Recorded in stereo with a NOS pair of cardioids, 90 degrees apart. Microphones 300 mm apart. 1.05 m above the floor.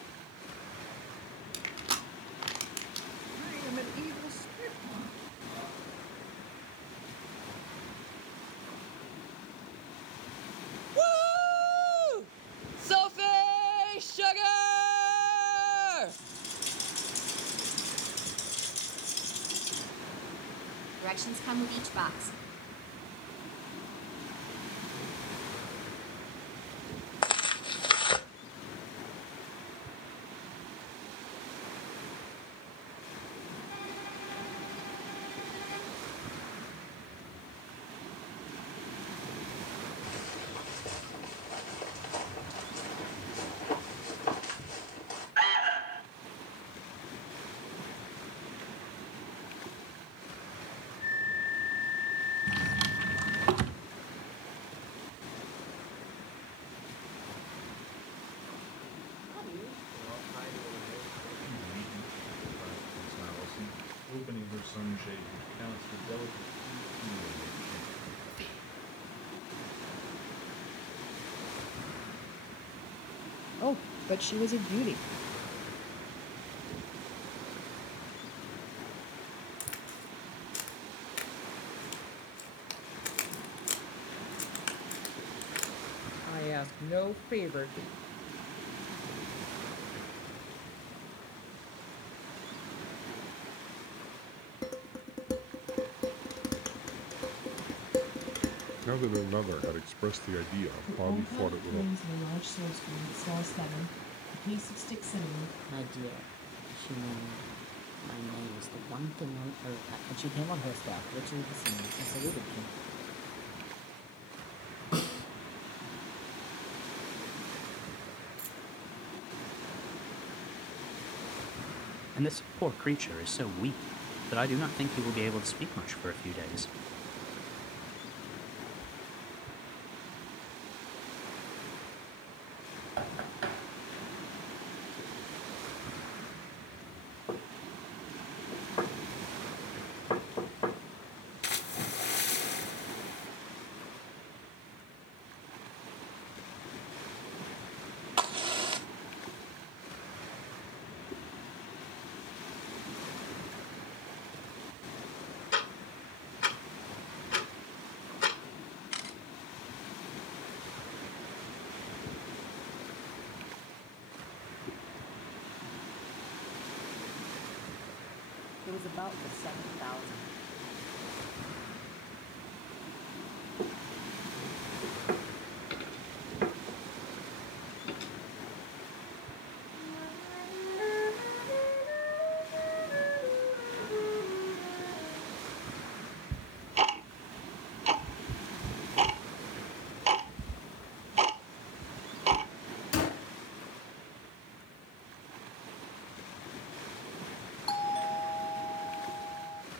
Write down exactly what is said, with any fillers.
I am an evil spirit. Woo! Sophie Sugar! Directions come with each box. Opening her sunshade counts for delicate Oh, but she was a beauty. I ask no favor. Now that her mother had expressed the idea, Bobby thought it would help. A large source spoon, star seven, a piece of stick cinnamon. My dear, she knew my name was the one thing on earth, and she came on her staff, literally the same, and saluted me. And this poor creature is so weak that I do not think he will be able to speak much for a few days. It was about the seven thousand.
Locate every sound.
1.5 s crushing: 20° right, 2.5 m
3.4 s a man speaking: 30° right, 1.1 m
4.8 s sawing: 20° right, 4 m
11.0 s a shout: 55° right, 0.6 m
16.1 s a rattle: 20° left, 7.5 m
21.0 s a woman speaking: 65° right, 1.7 m
27.2 s tearing paper: 15° left, 0.8 m
33.7 s a violin: 30° left, 2.5 m
40.0 s footsteps: 25° left, 6.5 m
45.4 s an alarm: 35° right, 1.8 m
51.0 s a flute: 20° left, 6 m
52.5 s a drawer: 55° right, 0.9 m
59.2 s a man speaking: 10° right, 3.5 m
61.5 s a man speaking: 5° left, 3.5 m
68.3 s whispering: 55° right, 1.0 m
73.6 s a woman speaking: 20° left, 0.8 m
79.6 s a crack: 40° left, 2 m
86.3 s a woman speaking: 30° left, 1.2 m
87.8 s a snare drum: 5° left, 6 m
94.6 s dishes clattering: 10° left, 1.2 m
98.8 s a man speaking: 35° right, 0.6 m
100.8 s a woman speaking: 20° left, 6.5 m
105.7 s a woman speaking: 15° right, 1.4 m
110.1 s a man speaking: 20° left, 1.2 m
111.7 s cutlery clinking: 30° right, 0.7 m
114.9 s a snare drum: 15° left, 7 m
118.4 s a dropped coin: 55° right, 4 m
122.2 s a man speaking: straight ahead, 0.8 m
128.7 s tearing paper: 15° right, 5 m
133.0 s knocking: 45° right, 4 m
137.3 s knocking: 15° left, 3.5 m
141.4 s a splash: 35° left, 1.4 m
148.2 s a crack: 15° right, 1.2 m
151.1 s a whoosh: 20° left, 1.0 m
155.5 s ticking: 40° left, 1.9 m
158.9 s a camera shutter: 30° left, 2 m
164.7 s a whoosh: 35° left, 4 m
168.7 s a man speaking: 5° left, 2.5 m
173.6 s knocking: 35° right, 3 m
175.7 s a dropped coin: 40° left, 4 m
179.8 s a flute: 35° left, 6 m
186.3 s ticking: 20° right, 0.7 m
192.9 s a gunshot: 55° left, 1.6 m
197.7 s a doorbell: 20° left, 7.5 m